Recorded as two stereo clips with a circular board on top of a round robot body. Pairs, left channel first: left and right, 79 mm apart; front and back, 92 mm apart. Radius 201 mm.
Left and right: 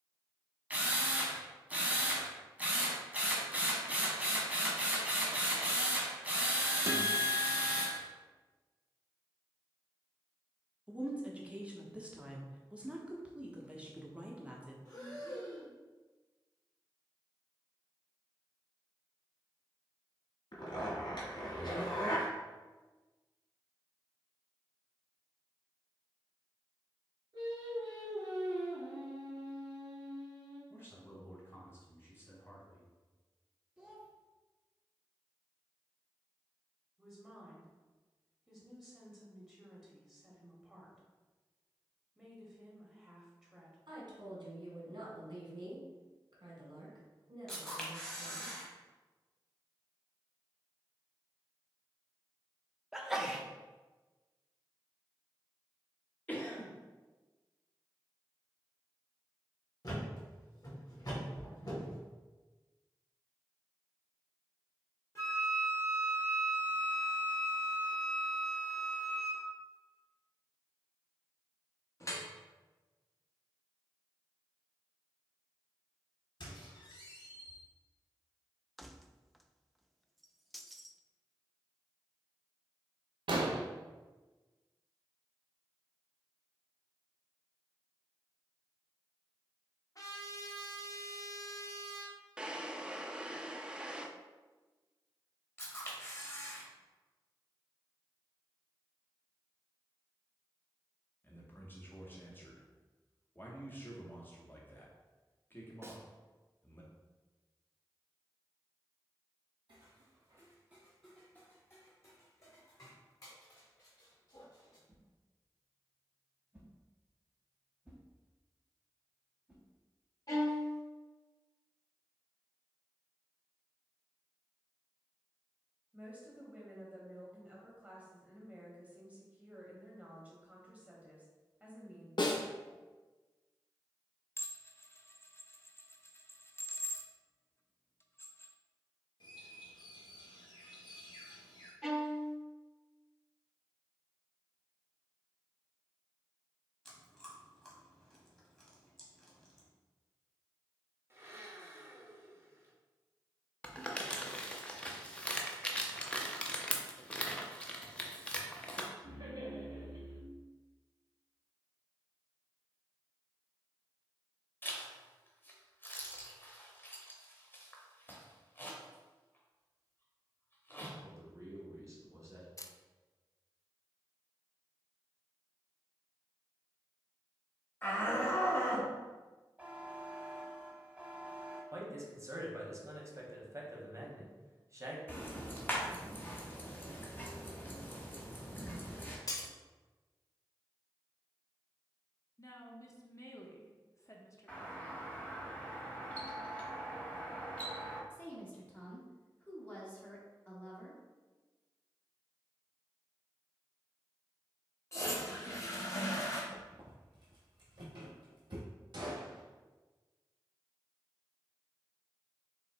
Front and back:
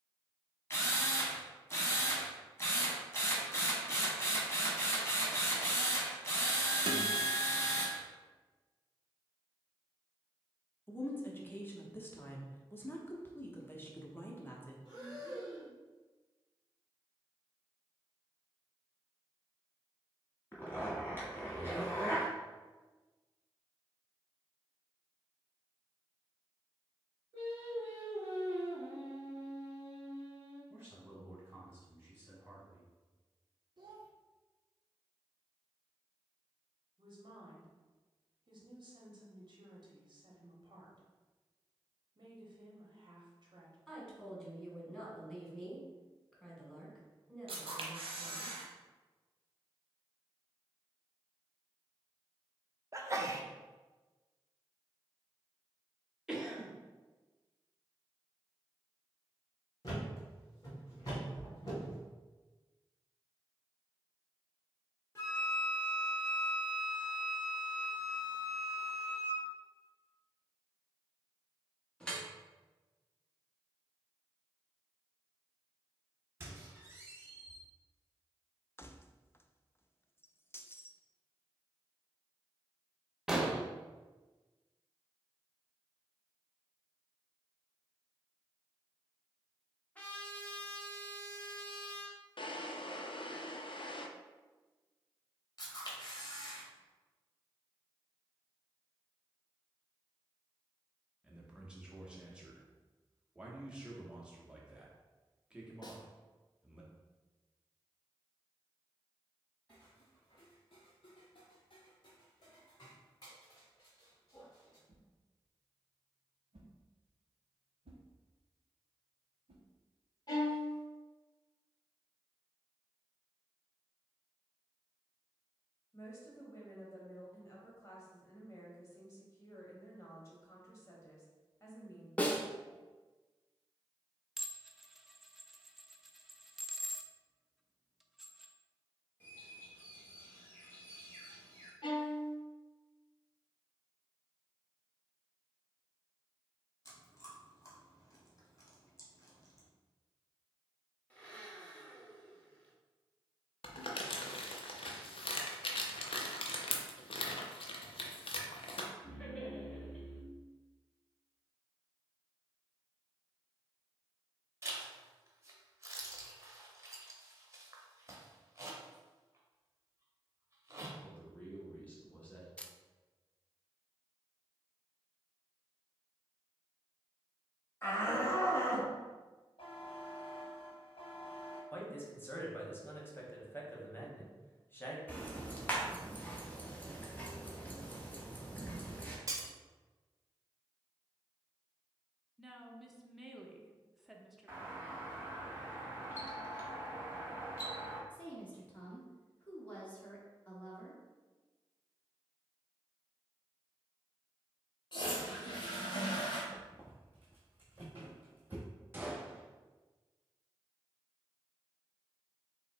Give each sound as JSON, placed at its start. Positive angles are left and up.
{"t": 0.7, "sound": "a drill", "azimuth_deg": -35, "distance_m": 1.6}
{"t": 6.9, "sound": "a guitar", "azimuth_deg": -140, "distance_m": 0.7}
{"t": 10.9, "sound": "a woman speaking", "azimuth_deg": -30, "distance_m": 1.0}
{"t": 14.8, "sound": "breathing", "azimuth_deg": 45, "distance_m": 1.8}
{"t": 20.5, "sound": "a zipper", "azimuth_deg": 65, "distance_m": 1.4}
{"t": 27.3, "sound": "singing", "azimuth_deg": -120, "distance_m": 1.5}
{"t": 30.7, "sound": "a man speaking", "azimuth_deg": 125, "distance_m": 1.6}
{"t": 33.8, "sound": "a child speaking", "azimuth_deg": -165, "distance_m": 0.7}
{"t": 37.0, "sound": "a woman speaking", "azimuth_deg": -165, "distance_m": 1.2}
{"t": 43.9, "sound": "a woman speaking", "azimuth_deg": -85, "distance_m": 1.9}
{"t": 47.5, "sound": "a camera shutter", "azimuth_deg": 175, "distance_m": 0.9}
{"t": 52.9, "sound": "a sneeze", "azimuth_deg": -170, "distance_m": 0.9}
{"t": 56.3, "sound": "a cough", "azimuth_deg": 110, "distance_m": 1.3}
{"t": 59.8, "sound": "a thud", "azimuth_deg": 50, "distance_m": 1.8}
{"t": 65.2, "sound": "a flute", "azimuth_deg": 55, "distance_m": 2.0}
{"t": 72.0, "sound": "dripping", "azimuth_deg": 75, "distance_m": 1.2}
{"t": 76.4, "sound": "a squeak", "azimuth_deg": 115, "distance_m": 0.7}
{"t": 78.8, "sound": "keys jangling", "azimuth_deg": 0, "distance_m": 0.5}
{"t": 83.3, "sound": "an explosion", "azimuth_deg": -95, "distance_m": 0.5}
{"t": 90.0, "sound": "a trumpet", "azimuth_deg": 70, "distance_m": 1.1}
{"t": 92.4, "sound": "a drawer", "azimuth_deg": -10, "distance_m": 0.5}
{"t": 95.6, "sound": "a camera shutter", "azimuth_deg": 35, "distance_m": 1.4}
{"t": 101.2, "sound": "a man speaking", "azimuth_deg": 115, "distance_m": 1.0}
{"t": 105.8, "sound": "a snare drum", "azimuth_deg": -35, "distance_m": 0.7}
{"t": 109.7, "sound": "footsteps", "azimuth_deg": -80, "distance_m": 0.7}
{"t": 114.9, "sound": "a whoosh", "azimuth_deg": -170, "distance_m": 0.5}
{"t": 120.3, "sound": "a violin", "azimuth_deg": 45, "distance_m": 0.9}
{"t": 125.9, "sound": "a woman speaking", "azimuth_deg": -30, "distance_m": 1.4}
{"t": 132.2, "sound": "a snare drum", "azimuth_deg": 75, "distance_m": 0.7}
{"t": 134.4, "sound": "dishes clattering", "azimuth_deg": 95, "distance_m": 0.6}
{"t": 139.2, "sound": "a bird", "azimuth_deg": 70, "distance_m": 0.8}
{"t": 141.8, "sound": "a violin", "azimuth_deg": -5, "distance_m": 0.8}
{"t": 146.8, "sound": "chewing", "azimuth_deg": 15, "distance_m": 1.6}
{"t": 151.1, "sound": "a blender", "azimuth_deg": -60, "distance_m": 1.3}
{"t": 153.6, "sound": "crumpling", "azimuth_deg": 15, "distance_m": 0.5}
{"t": 159.0, "sound": "laughter", "azimuth_deg": -80, "distance_m": 1.4}
{"t": 164.6, "sound": "a zipper", "azimuth_deg": 140, "distance_m": 1.1}
{"t": 171.0, "sound": "a man speaking", "azimuth_deg": -65, "distance_m": 1.7}
{"t": 172.6, "sound": "a camera shutter", "azimuth_deg": 75, "distance_m": 0.5}
{"t": 177.8, "sound": "a shout", "azimuth_deg": 45, "distance_m": 1.8}
{"t": 179.6, "sound": "a buzzer", "azimuth_deg": -15, "distance_m": 0.8}
{"t": 181.7, "sound": "a man speaking", "azimuth_deg": -55, "distance_m": 1.3}
{"t": 185.1, "sound": "ticking", "azimuth_deg": 50, "distance_m": 1.2}
{"t": 189.3, "sound": "breaking glass", "azimuth_deg": 130, "distance_m": 0.8}
{"t": 192.4, "sound": "a woman speaking", "azimuth_deg": 95, "distance_m": 1.0}
{"t": 194.5, "sound": "a doorbell", "azimuth_deg": 140, "distance_m": 1.6}
{"t": 198.1, "sound": "a woman speaking", "azimuth_deg": 45, "distance_m": 1.5}
{"t": 204.9, "sound": "a toilet flushing", "azimuth_deg": 35, "distance_m": 0.9}
{"t": 206.5, "sound": "a squeak", "azimuth_deg": -110, "distance_m": 1.0}
{"t": 208.9, "sound": "a gunshot", "azimuth_deg": -115, "distance_m": 0.9}